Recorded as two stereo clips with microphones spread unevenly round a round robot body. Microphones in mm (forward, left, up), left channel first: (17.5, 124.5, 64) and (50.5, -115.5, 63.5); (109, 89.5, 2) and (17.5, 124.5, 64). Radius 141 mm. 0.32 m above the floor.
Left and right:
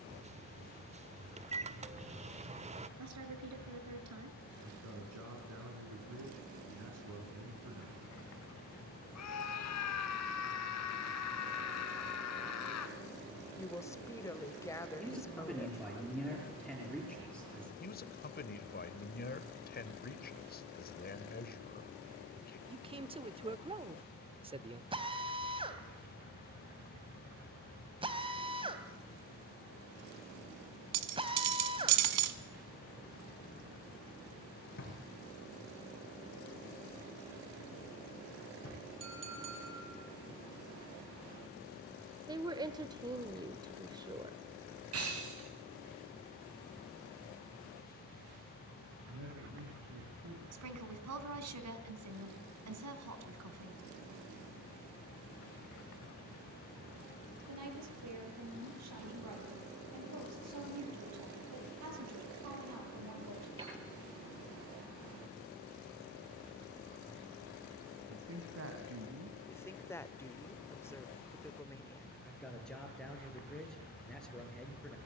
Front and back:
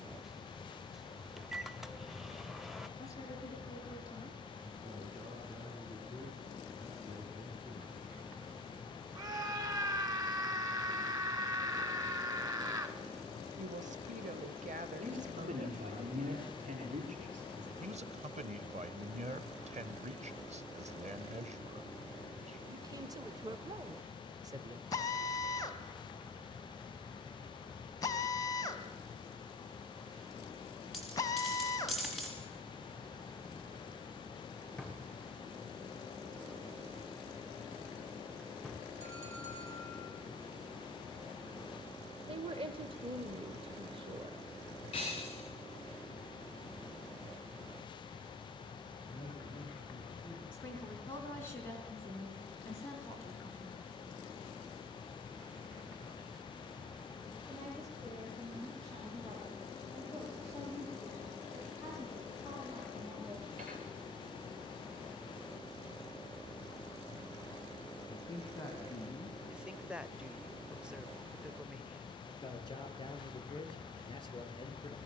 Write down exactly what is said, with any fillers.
He will speedily gather his company vitamin ten reaches. He was accompanied by Mynheer Ten Breeches, his land measurer. You came to with your role, said Link. They were entertaining, to be sure. Sprinkle with pulverized sugar and cinnamon, and serve hot with coffee. The night was clear with the moon shining brightly, and the boats were so beautiful. Passengers were piling up in one boat. You think that, do you? You think that, do you? Observed the Bibliomaniac. I've got a job down near the bridge, and that's where I'm heading for tonight.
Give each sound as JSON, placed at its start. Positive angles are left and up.
{"t": 0.1, "sound": "a microwave", "azimuth_deg": -45, "distance_m": 0.8}
{"t": 3.0, "sound": "a woman speaking", "azimuth_deg": -80, "distance_m": 5.5}
{"t": 4.6, "sound": "a man speaking", "azimuth_deg": -100, "distance_m": 5.0}
{"t": 9.2, "sound": "a scream", "azimuth_deg": 100, "distance_m": 4.0}
{"t": 13.6, "sound": "a woman speaking", "azimuth_deg": 175, "distance_m": 1.9}
{"t": 15.0, "sound": "a man speaking", "azimuth_deg": -165, "distance_m": 6.0}
{"t": 17.8, "sound": "a man speaking", "azimuth_deg": 135, "distance_m": 1.7}
{"t": 22.7, "sound": "a man speaking", "azimuth_deg": -115, "distance_m": 0.9}
{"t": 24.9, "sound": "a drill", "azimuth_deg": -15, "distance_m": 3.0}
{"t": 30.9, "sound": "a dropped coin", "azimuth_deg": -105, "distance_m": 1.5}
{"t": 34.8, "sound": "a drawer", "azimuth_deg": 60, "distance_m": 9.0}
{"t": 39.0, "sound": "a clink", "azimuth_deg": -150, "distance_m": 6.5}
{"t": 42.3, "sound": "a woman speaking", "azimuth_deg": -145, "distance_m": 1.0}
{"t": 44.9, "sound": "breaking glass", "azimuth_deg": -55, "distance_m": 6.5}
{"t": 49.1, "sound": "a man speaking", "azimuth_deg": -60, "distance_m": 7.5}
{"t": 50.5, "sound": "a woman speaking", "azimuth_deg": -80, "distance_m": 4.0}
{"t": 57.5, "sound": "a woman speaking", "azimuth_deg": -105, "distance_m": 8.0}
{"t": 63.6, "sound": "a piano", "azimuth_deg": -155, "distance_m": 9.0}
{"t": 68.1, "sound": "a woman speaking", "azimuth_deg": -60, "distance_m": 3.0}
{"t": 69.5, "sound": "a woman speaking", "azimuth_deg": 25, "distance_m": 1.0}
{"t": 72.2, "sound": "a man speaking", "azimuth_deg": 10, "distance_m": 5.5}